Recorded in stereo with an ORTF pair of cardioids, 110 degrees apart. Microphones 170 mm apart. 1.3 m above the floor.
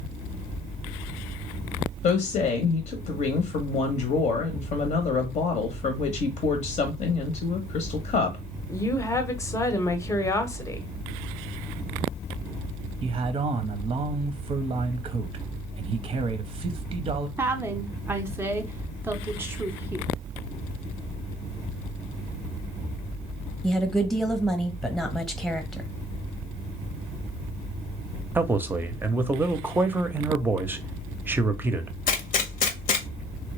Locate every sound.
2.0 s a woman speaking: 50° left, 0.9 m
8.7 s a woman speaking: 20° left, 0.8 m
13.0 s a man speaking: 35° right, 0.7 m
17.4 s a woman speaking: 15° right, 0.9 m
23.6 s a woman speaking: straight ahead, 1.0 m
28.4 s a man speaking: 10° right, 0.7 m
32.1 s a gunshot: 60° left, 0.9 m